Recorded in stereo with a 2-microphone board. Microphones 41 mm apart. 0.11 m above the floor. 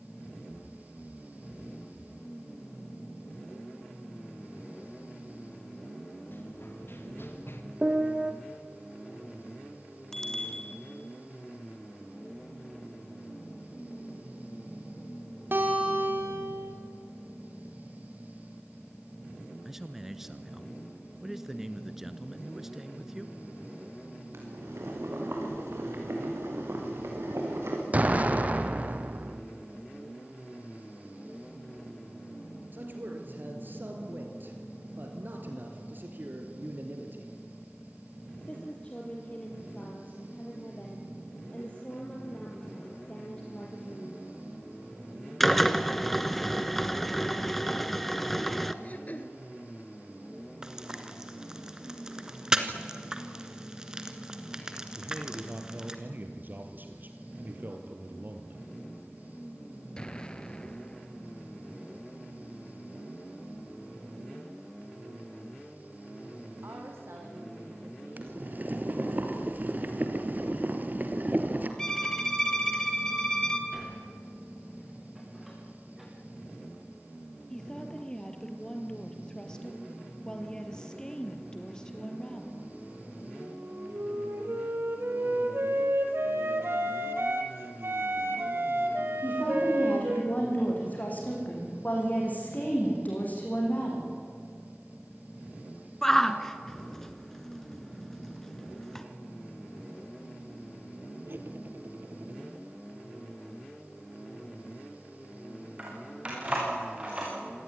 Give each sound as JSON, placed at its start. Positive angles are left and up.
{"t": 0.5, "sound": "footsteps", "side_deg": -85, "distance_m": 9.0}
{"t": 6.3, "sound": "running footsteps", "side_deg": 50, "distance_m": 4.5}
{"t": 7.8, "sound": "a piano", "side_deg": -25, "distance_m": 1.8}
{"t": 10.1, "sound": "a bicycle bell", "side_deg": 10, "distance_m": 3.0}
{"t": 15.5, "sound": "a guitar", "side_deg": -55, "distance_m": 5.0}
{"t": 19.6, "sound": "a man speaking", "side_deg": -10, "distance_m": 1.3}
{"t": 24.3, "sound": "boiling", "side_deg": -85, "distance_m": 6.0}
{"t": 27.9, "sound": "an explosion", "side_deg": -35, "distance_m": 1.3}
{"t": 32.7, "sound": "a man speaking", "side_deg": -50, "distance_m": 2.5}
{"t": 38.5, "sound": "a woman speaking", "side_deg": 30, "distance_m": 2.5}
{"t": 45.4, "sound": "a drill", "side_deg": 5, "distance_m": 1.0}
{"t": 48.8, "sound": "throat clearing", "side_deg": 40, "distance_m": 1.6}
{"t": 50.6, "sound": "frying", "side_deg": -15, "distance_m": 1.6}
{"t": 55.0, "sound": "a man speaking", "side_deg": -50, "distance_m": 2.0}
{"t": 60.0, "sound": "an explosion", "side_deg": 20, "distance_m": 1.1}
{"t": 66.6, "sound": "a woman speaking", "side_deg": -70, "distance_m": 5.5}
{"t": 68.2, "sound": "boiling", "side_deg": -45, "distance_m": 1.8}
{"t": 71.8, "sound": "a violin", "side_deg": 15, "distance_m": 2.5}
{"t": 73.7, "sound": "a sliding door", "side_deg": -5, "distance_m": 9.0}
{"t": 77.5, "sound": "a woman speaking", "side_deg": 15, "distance_m": 2.5}
{"t": 83.4, "sound": "a flute", "side_deg": -65, "distance_m": 2.5}
{"t": 89.2, "sound": "a woman speaking", "side_deg": 40, "distance_m": 7.5}
{"t": 96.0, "sound": "a shout", "side_deg": 10, "distance_m": 1.2}
{"t": 101.3, "sound": "cutlery clinking", "side_deg": -60, "distance_m": 1.7}
{"t": 105.8, "sound": "keys jangling", "side_deg": -30, "distance_m": 7.5}